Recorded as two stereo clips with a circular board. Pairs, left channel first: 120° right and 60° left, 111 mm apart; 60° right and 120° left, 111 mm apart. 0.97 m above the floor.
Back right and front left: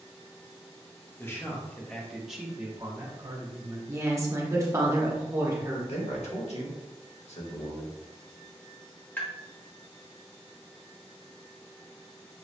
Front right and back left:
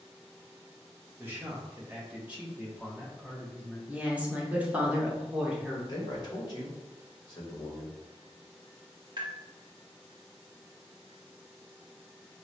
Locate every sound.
1.2 s a man speaking: 175° right, 1.0 m; by 3.8 s 25° left, 1.1 m
3.9 s a woman speaking: 55° left, 0.8 m
5.9 s a man speaking: 110° right, 1.3 m
9.2 s tapping: 170° left, 0.9 m